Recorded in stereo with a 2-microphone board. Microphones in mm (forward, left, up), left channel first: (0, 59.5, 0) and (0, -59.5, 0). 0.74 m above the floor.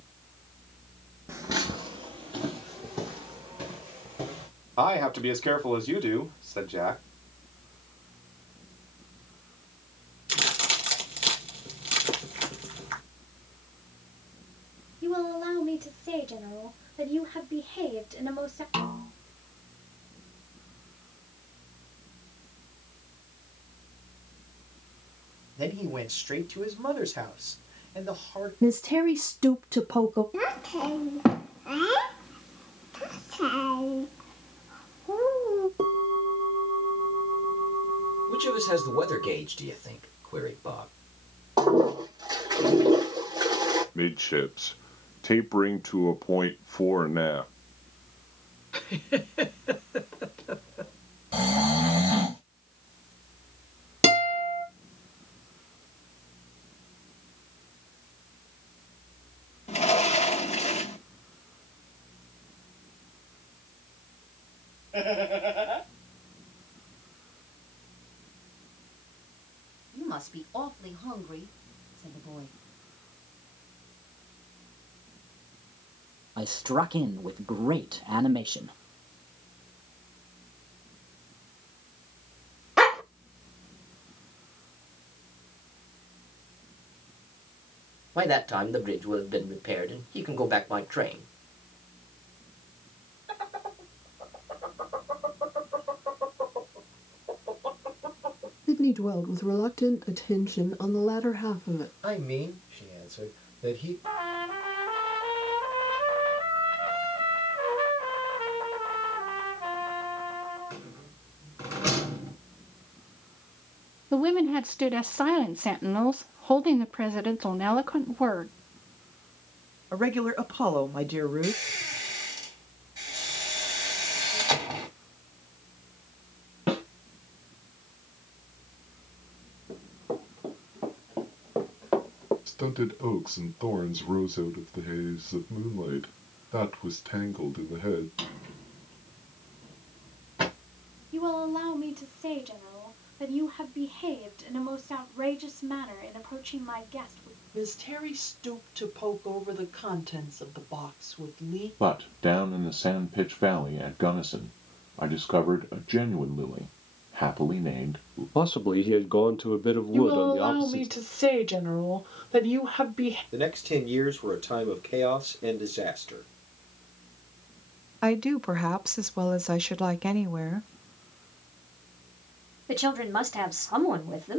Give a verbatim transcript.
I have to be as careful as you do, said Jack. You will allow me to say, General, that you have behaved in a most... Then he went straight to his mother's house, and the hard... Miss Terry stooped to poke a... Which of us has the weather gauge, do you think? Queried Bob. Midships, tapering to a point four and a half. You must be awfully hungry, said the boy. I struck in with great animation. By that time, the bridge will have been repaired, and you can go back by train. Sydney dwelled with reluctant attention on the latter half of it. I mean, she answered, that he... The women had stood as silent sentinels, holding the president's own eloquent word. A regular Apollo, my dear Ruth. Stunted oaks and thorns rose out of the haze of moonlight that was tangled in the hedge. You will allow me to say, General, that you have behaved in a most outrageous manner in approaching my guest with... Miss Terry stooped to poke over the contents of the box with Lee. But down in the Sandpitch Valley at Gunnison, I discovered a genuine lily, happily named... Possibly he had gone to a bit of wood on the opposite... You will allow me to say, General, that you have behaved... The next ten years were a time of chaos and disaster. I do, perhaps, as well as I should like anywhere. The children must have someone with them.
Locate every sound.
1.3 s footsteps: 20° right (ahead or behind), 0.7 m; by 4.5 s 45° right (ahead or behind), 3.5 m
4.8 s a man speaking: 50° right (ahead or behind), 2 m
10.3 s a crack: 45° right (ahead or behind), 2.5 m
15.0 s a woman speaking: 35° right (ahead or behind), 3.5 m
18.7 s a snare drum: 50° right (ahead or behind), 2.5 m
25.6 s a man speaking: 30° right (ahead or behind), 2 m
28.6 s a woman speaking: 20° right (ahead or behind), 0.6 m
30.3 s a child speaking: 5° right (ahead or behind), 0.5 m
35.8 s a bell: 60° right (ahead or behind), 1.4 m
38.3 s a man speaking: 40° right (ahead or behind), 3.5 m
41.6 s a toilet flushing: 35° right (ahead or behind), 0.6 m
44.0 s a man speaking: 30° left (ahead or behind), 0.6 m
48.7 s a giggle: 10° left (ahead or behind), 0.8 m
51.3 s snoring: 50° right (ahead or behind), 3 m
54.0 s a guitar: 65° right (ahead or behind), 1.9 m
59.7 s a sliding door: 70° left (ahead or behind), 0.6 m
64.9 s laughter: 45° right (ahead or behind), 3.5 m
69.9 s a woman speaking: 40° right (ahead or behind), 4 m
76.4 s a man speaking: 40° right (ahead or behind), 0.6 m
82.8 s a dog barking: 5° right (ahead or behind), 0.6 m
88.2 s a man speaking: 25° right (ahead or behind), 1.8 m
93.3 s laughter: 50° right (ahead or behind), 3.5 m
98.7 s a woman speaking: 25° left (ahead or behind), 0.7 m
102.0 s a man speaking: 50° right (ahead or behind), 4.5 m
104.0 s a trumpet: 50° right (ahead or behind), 1.4 m
110.7 s a rattle: 30° right (ahead or behind), 2.5 m
114.1 s a woman speaking: 10° right (ahead or behind), 0.7 m
119.9 s a man speaking: 20° right (ahead or behind), 0.7 m
121.4 s a squeak: 35° right (ahead or behind), 1.4 m
126.7 s a snare drum: 60° right (ahead or behind), 4 m
129.7 s running footsteps: 40° right (ahead or behind), 4 m; by 132.4 s 30° left (ahead or behind), 0.9 m
132.5 s a man speaking: 40° right (ahead or behind), 3.5 m
138.2 s a drawer: 45° right (ahead or behind), 2.5 m
141.1 s a woman speaking: 60° right (ahead or behind), 4.5 m
147.5 s a woman speaking: 60° right (ahead or behind), 3 m
151.8 s a man speaking: 45° right (ahead or behind), 0.7 m
158.3 s a man speaking: 40° left (ahead or behind), 0.5 m
159.9 s a woman speaking: 60° right (ahead or behind), 3.5 m
163.3 s a man speaking: 65° right (ahead or behind), 1.2 m
168.0 s a woman speaking: 5° right (ahead or behind), 0.5 m
172.7 s a woman speaking: 25° right (ahead or behind), 2 m